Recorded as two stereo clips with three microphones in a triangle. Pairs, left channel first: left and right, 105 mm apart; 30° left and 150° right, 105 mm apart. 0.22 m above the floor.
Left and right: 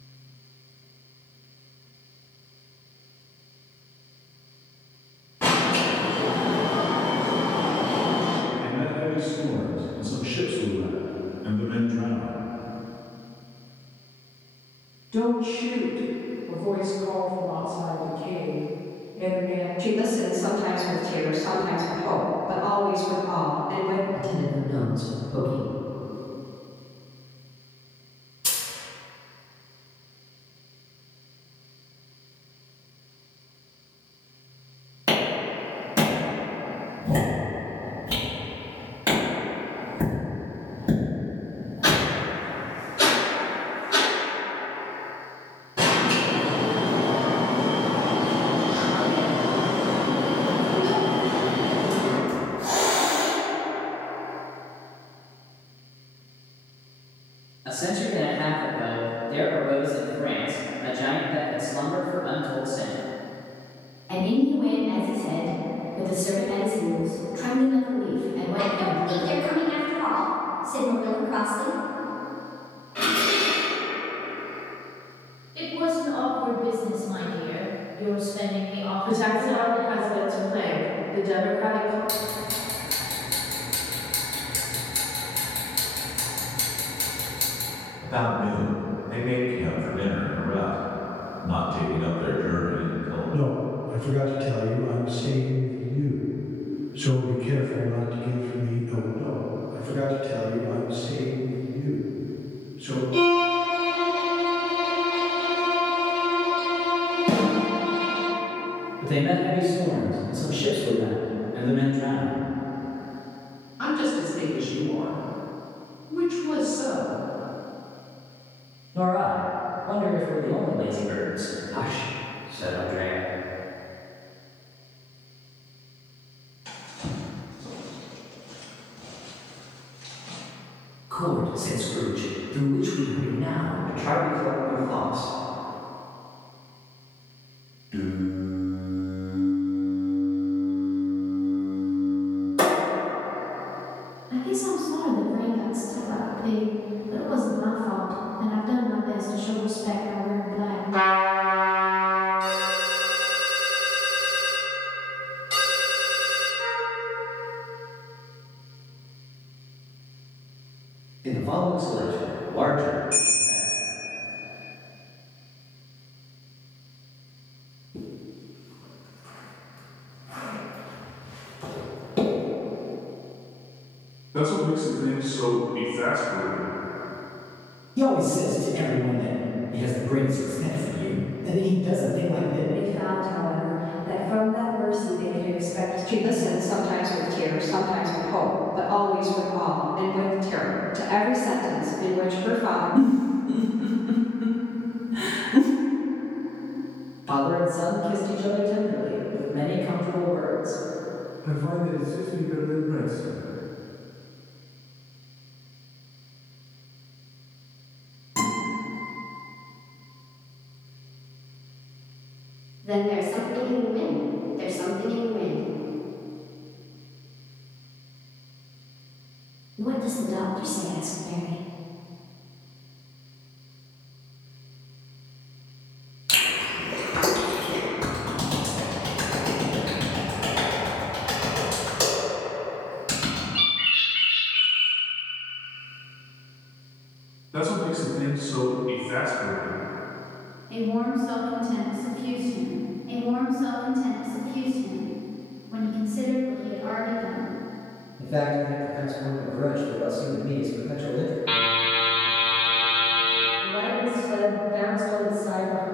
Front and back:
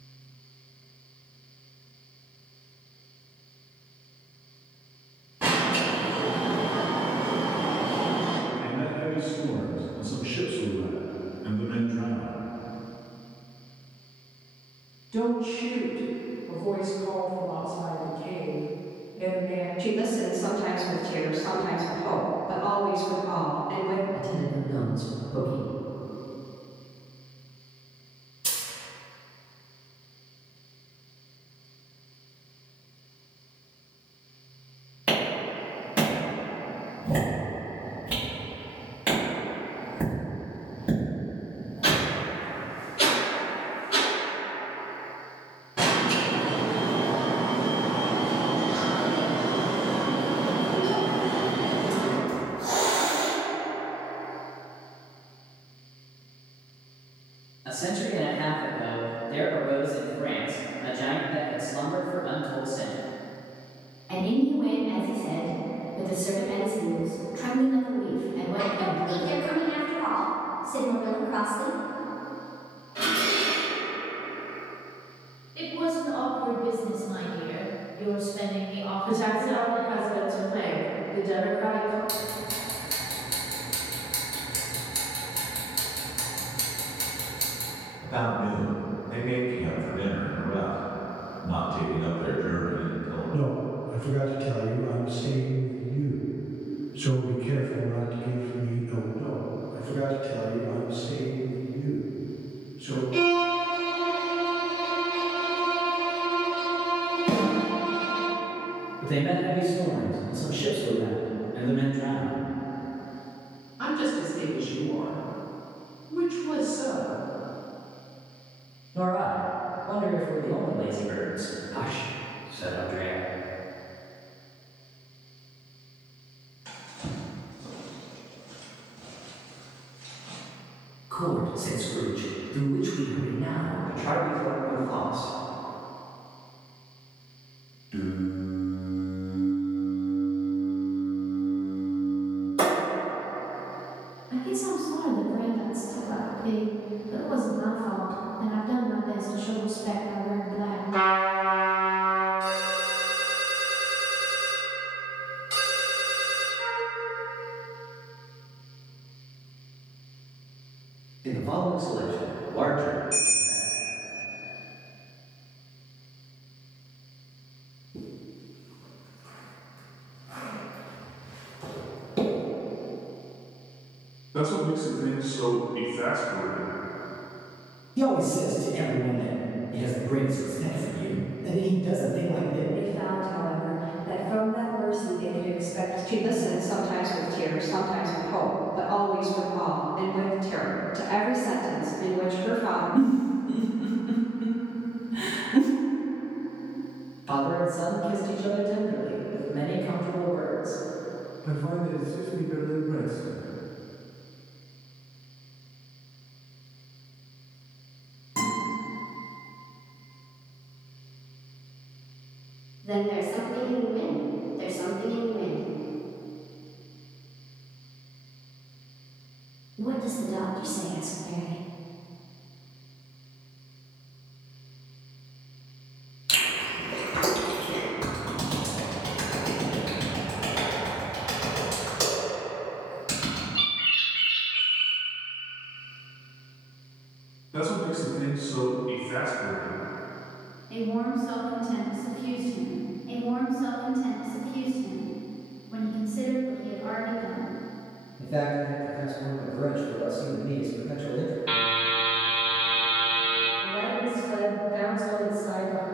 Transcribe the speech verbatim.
They had heavy storms, and some ships were wrecked, and the men drowned. Don't shoot, a voice called from outside the cave. And man, she listened sometimes with tears, sometimes with hope, but always with awe, and when attended her nuns with poking. A century and a half ago, there arose in France a giant that had slumbered for untold centuries. And in he went as his head, with the serpent at his heels, trembling like a leaf, and went down. I don't think they're coming after all, said Marilla crossly. It was an awkward business, my dear. You were spending the office. The taxi on the presidents are playing. The Democratic. About noon, they made camp for dinner in a rut, not taking up their journey until... No, I forgot to tell you, I'm staying with you. So be careful not to give me... No, no, I forgot to tell you, I'm staying with you. So... But they met heavy storms, and some ships were wrecked, and the men drowned. I'm just as safe as you are. Which was so? Nor I. Wonder if we're the only lazy birds. Hush, said Andrea. Cord, said Scrooge, through which we hurry now to try to collect our thoughts. I guess I'm sorry that Ray got stuck like a pig, but it wasn't my fault, and I've done my best to show respect by wearing black. In the following selection, larger is That's what makes the thing so exasperating. He always says to everyone that he has the greatest respect for you, and then he does a thing like that. They found, however, that from that mercy they could expect to listen sometimes with tears, sometimes with hope, but always with awe and with terror to every sentence in which her father father and son kissed each other tenderly with many comfortable words. I find that it suits me better than rest. Then there's something in the wind. There's something in the wind. What does the doctor say, asked Mary? That's what makes the thing so exasperating. A warm self-content suffused him. A warm self-content suffused him when he considered what he had already done. In fact, I think the Prince more of a grudge for what seemed to me as perpetual interest. The wagon sled bounced on its side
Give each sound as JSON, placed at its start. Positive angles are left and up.
{"t": 5.4, "sound": "an alarm", "azimuth_deg": 155, "distance_m": 1.8}
{"t": 8.5, "sound": "a man speaking", "azimuth_deg": -125, "distance_m": 1.0}
{"t": 15.1, "sound": "a woman speaking", "azimuth_deg": 115, "distance_m": 1.1}
{"t": 19.8, "sound": "a woman speaking", "azimuth_deg": -55, "distance_m": 1.9}
{"t": 24.1, "sound": "a man speaking", "azimuth_deg": -10, "distance_m": 1.1}
{"t": 28.4, "sound": "a dropped coin", "azimuth_deg": -125, "distance_m": 1.6}
{"t": 35.1, "sound": "a clap", "azimuth_deg": -85, "distance_m": 1.4}
{"t": 41.8, "sound": "a whoosh", "azimuth_deg": 40, "distance_m": 0.5}
{"t": 45.8, "sound": "an alarm", "azimuth_deg": -70, "distance_m": 1.6}
{"t": 52.3, "sound": "a hiss", "azimuth_deg": -20, "distance_m": 0.9}
{"t": 57.6, "sound": "a man speaking", "azimuth_deg": 105, "distance_m": 1.4}
{"t": 64.1, "sound": "a woman speaking", "azimuth_deg": 145, "distance_m": 1.2}
{"t": 68.6, "sound": "a woman speaking", "azimuth_deg": 0, "distance_m": 1.5}
{"t": 73.0, "sound": "dishes clattering", "azimuth_deg": 25, "distance_m": 1.0}
{"t": 75.5, "sound": "a woman speaking", "azimuth_deg": -105, "distance_m": 1.4}
{"t": 79.0, "sound": "a woman speaking", "azimuth_deg": -120, "distance_m": 1.9}
{"t": 82.1, "sound": "ticking", "azimuth_deg": 60, "distance_m": 0.8}
{"t": 88.0, "sound": "a man speaking", "azimuth_deg": 45, "distance_m": 1.7}
{"t": 93.3, "sound": "a man speaking", "azimuth_deg": -155, "distance_m": 1.6}
{"t": 99.2, "sound": "a man speaking", "azimuth_deg": -145, "distance_m": 1.1}
{"t": 103.1, "sound": "a violin", "azimuth_deg": 115, "distance_m": 0.7}
{"t": 107.3, "sound": "a snare drum", "azimuth_deg": -70, "distance_m": 0.7}
{"t": 109.0, "sound": "a man speaking", "azimuth_deg": -10, "distance_m": 1.4}
{"t": 113.8, "sound": "a woman speaking", "azimuth_deg": 155, "distance_m": 1.0}
{"t": 118.9, "sound": "a man speaking", "azimuth_deg": -100, "distance_m": 1.8}
{"t": 121.7, "sound": "a man speaking", "azimuth_deg": -85, "distance_m": 1.2}
{"t": 126.7, "sound": "a drawer", "azimuth_deg": -90, "distance_m": 1.3}
{"t": 131.1, "sound": "a man speaking", "azimuth_deg": -20, "distance_m": 1.4}
{"t": 133.9, "sound": "a man speaking", "azimuth_deg": 30, "distance_m": 1.1}
{"t": 137.9, "sound": "singing", "azimuth_deg": -145, "distance_m": 1.0}
{"t": 142.6, "sound": "a thud", "azimuth_deg": -130, "distance_m": 1.1}
{"t": 144.3, "sound": "a woman speaking", "azimuth_deg": 85, "distance_m": 1.2}
{"t": 150.9, "sound": "a trumpet", "azimuth_deg": -55, "distance_m": 1.4}
{"t": 152.4, "sound": "a ringtone", "azimuth_deg": -120, "distance_m": 1.6}
{"t": 156.6, "sound": "a flute", "azimuth_deg": -55, "distance_m": 0.6}
{"t": 161.2, "sound": "a man speaking", "azimuth_deg": -100, "distance_m": 1.0}
{"t": 163.1, "sound": "a bell", "azimuth_deg": -60, "distance_m": 1.2}
{"t": 167.9, "sound": "a zipper", "azimuth_deg": 155, "distance_m": 1.2}
{"t": 174.3, "sound": "a man speaking", "azimuth_deg": -145, "distance_m": 1.6}
{"t": 178.0, "sound": "a man speaking", "azimuth_deg": -60, "distance_m": 1.7}
{"t": 182.7, "sound": "a woman speaking", "azimuth_deg": 150, "distance_m": 1.0}
{"t": 186.1, "sound": "a woman speaking", "azimuth_deg": -130, "distance_m": 1.3}
{"t": 192.9, "sound": "a giggle", "azimuth_deg": -90, "distance_m": 1.0}
{"t": 197.3, "sound": "a man speaking", "azimuth_deg": 110, "distance_m": 1.1}
{"t": 201.4, "sound": "a man speaking", "azimuth_deg": -55, "distance_m": 1.9}
{"t": 208.4, "sound": "a guitar", "azimuth_deg": 55, "distance_m": 1.1}
{"t": 212.8, "sound": "a woman speaking", "azimuth_deg": -175, "distance_m": 1.1}
{"t": 219.8, "sound": "a woman speaking", "azimuth_deg": -145, "distance_m": 1.3}
{"t": 226.3, "sound": "chewing", "azimuth_deg": 50, "distance_m": 1.0}
{"t": 228.0, "sound": "a clap", "azimuth_deg": -115, "distance_m": 1.6}
{"t": 233.6, "sound": "a bird", "azimuth_deg": -20, "distance_m": 0.6}
{"t": 237.5, "sound": "a man speaking", "azimuth_deg": -30, "distance_m": 1.8}
{"t": 240.7, "sound": "a woman speaking", "azimuth_deg": -90, "distance_m": 1.0}
{"t": 243.1, "sound": "a woman speaking", "azimuth_deg": -45, "distance_m": 1.7}
{"t": 248.2, "sound": "a man speaking", "azimuth_deg": 55, "distance_m": 1.3}
{"t": 251.5, "sound": "a buzzer", "azimuth_deg": 150, "distance_m": 1.5}
{"t": 253.6, "sound": "a woman speaking", "azimuth_deg": -125, "distance_m": 1.8}